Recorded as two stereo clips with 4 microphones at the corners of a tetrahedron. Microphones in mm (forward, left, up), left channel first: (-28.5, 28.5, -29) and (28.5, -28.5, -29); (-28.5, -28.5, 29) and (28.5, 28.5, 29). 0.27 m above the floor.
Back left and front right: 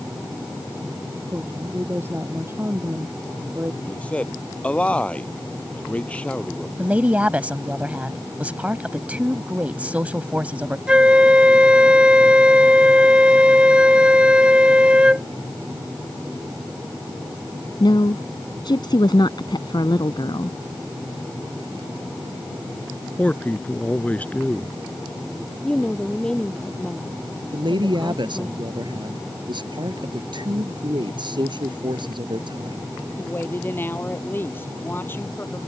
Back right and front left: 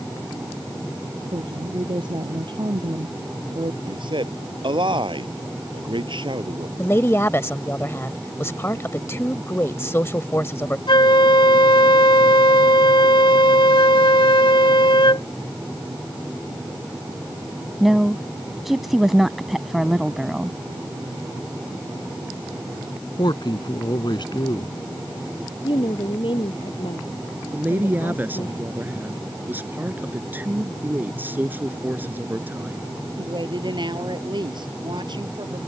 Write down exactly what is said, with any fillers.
It said, a lie. Great shouting of the Lady Abbess, on the other hand, was part of the two great social forces of her. No, Gypsy was not the pet for a little girl. Poor people always do. You know the remaining of the Lady Abbess, on the other hand, was part of the two great social forces of her time. He waited an hour at least, watching for her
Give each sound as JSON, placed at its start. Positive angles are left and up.
{"t": 1.3, "sound": "a woman speaking", "azimuth_deg": 20}
{"t": 3.8, "sound": "a man speaking", "azimuth_deg": 60}
{"t": 6.8, "sound": "a woman speaking", "azimuth_deg": -105}
{"t": 10.9, "sound": "a flute", "azimuth_deg": -120}
{"t": 17.8, "sound": "a woman speaking", "azimuth_deg": 130}
{"t": 23.2, "sound": "a man speaking", "azimuth_deg": -150}
{"t": 25.6, "sound": "a woman speaking", "azimuth_deg": -145}
{"t": 27.5, "sound": "a woman speaking", "azimuth_deg": -25}
{"t": 33.2, "sound": "a woman speaking", "azimuth_deg": 70}